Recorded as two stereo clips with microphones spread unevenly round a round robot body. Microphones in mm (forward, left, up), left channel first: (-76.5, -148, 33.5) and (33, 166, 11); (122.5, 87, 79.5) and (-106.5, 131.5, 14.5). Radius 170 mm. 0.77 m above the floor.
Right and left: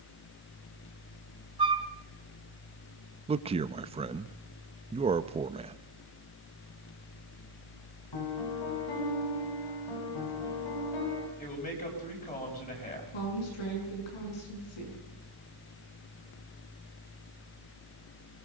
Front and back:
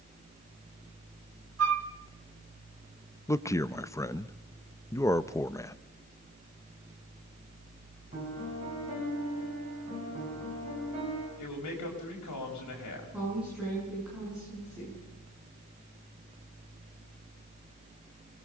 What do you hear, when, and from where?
1.6 s a flute: 150° left, 1.3 m
3.3 s a man speaking: 90° left, 0.7 m
8.1 s a piano: 125° right, 6.5 m
11.4 s a man speaking: 40° right, 5 m
13.1 s a woman speaking: 105° right, 7.5 m